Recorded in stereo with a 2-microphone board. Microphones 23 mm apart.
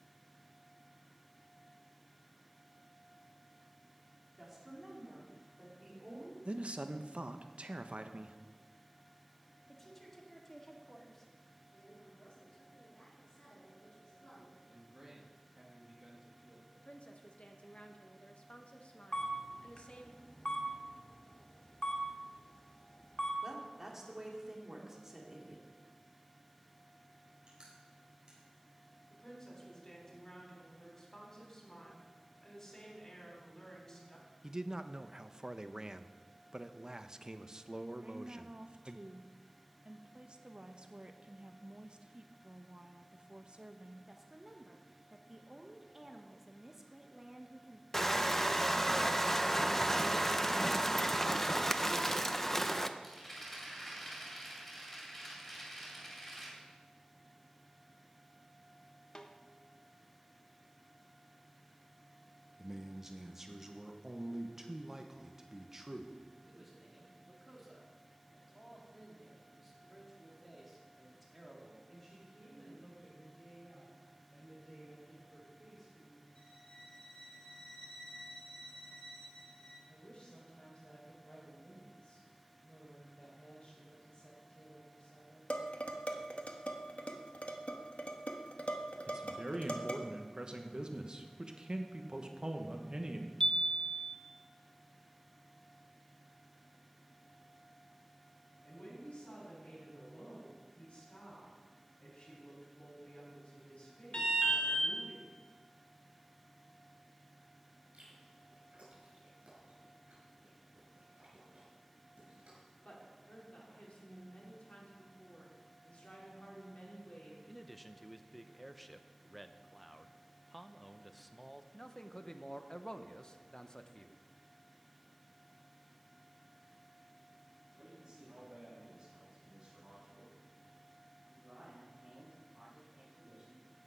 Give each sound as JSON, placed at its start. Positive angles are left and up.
{"t": 4.4, "sound": "a woman speaking", "side_deg": -5, "distance_m": 2.5}
{"t": 6.5, "sound": "a man speaking", "side_deg": -65, "distance_m": 0.7}
{"t": 9.7, "sound": "a woman speaking", "side_deg": 15, "distance_m": 1.8}
{"t": 11.7, "sound": "a woman speaking", "side_deg": 65, "distance_m": 3.0}
{"t": 14.7, "sound": "a man speaking", "side_deg": -15, "distance_m": 1.5}
{"t": 16.8, "sound": "a woman speaking", "side_deg": 60, "distance_m": 1.2}
{"t": 19.1, "sound": "a camera shutter", "side_deg": 35, "distance_m": 1.4}
{"t": 23.4, "sound": "a woman speaking", "side_deg": -15, "distance_m": 2.0}
{"t": 27.5, "sound": "crushing", "side_deg": -40, "distance_m": 4.5}
{"t": 29.1, "sound": "a woman speaking", "side_deg": 25, "distance_m": 3.0}
{"t": 34.4, "sound": "a man speaking", "side_deg": -30, "distance_m": 0.6}
{"t": 38.0, "sound": "a woman speaking", "side_deg": -45, "distance_m": 0.8}
{"t": 44.1, "sound": "a woman speaking", "side_deg": -15, "distance_m": 0.8}
{"t": 47.9, "sound": "crushing", "side_deg": 15, "distance_m": 0.5}
{"t": 53.0, "sound": "a rattle", "side_deg": 5, "distance_m": 4.0}
{"t": 59.1, "sound": "a snare drum", "side_deg": 35, "distance_m": 0.7}
{"t": 62.6, "sound": "a man speaking", "side_deg": -20, "distance_m": 0.9}
{"t": 66.4, "sound": "a man speaking", "side_deg": -5, "distance_m": 2.5}
{"t": 71.9, "sound": "a woman speaking", "side_deg": 10, "distance_m": 4.0}
{"t": 76.3, "sound": "a violin", "side_deg": 65, "distance_m": 6.0}
{"t": 79.9, "sound": "a woman speaking", "side_deg": 60, "distance_m": 3.0}
{"t": 85.5, "sound": "dishes clattering", "side_deg": 70, "distance_m": 1.0}
{"t": 89.1, "sound": "a man speaking", "side_deg": -40, "distance_m": 1.1}
{"t": 93.4, "sound": "a chime", "side_deg": 35, "distance_m": 0.7}
{"t": 98.6, "sound": "a woman speaking", "side_deg": 85, "distance_m": 5.5}
{"t": 104.1, "sound": "an alarm", "side_deg": 50, "distance_m": 2.5}
{"t": 107.9, "sound": "chewing", "side_deg": -75, "distance_m": 5.5}
{"t": 112.8, "sound": "a woman speaking", "side_deg": 75, "distance_m": 3.5}
{"t": 117.5, "sound": "a man speaking", "side_deg": 0, "distance_m": 0.6}
{"t": 121.7, "sound": "a man speaking", "side_deg": 30, "distance_m": 0.7}
{"t": 127.8, "sound": "a man speaking", "side_deg": -30, "distance_m": 6.0}
{"t": 131.3, "sound": "a man speaking", "side_deg": -40, "distance_m": 6.0}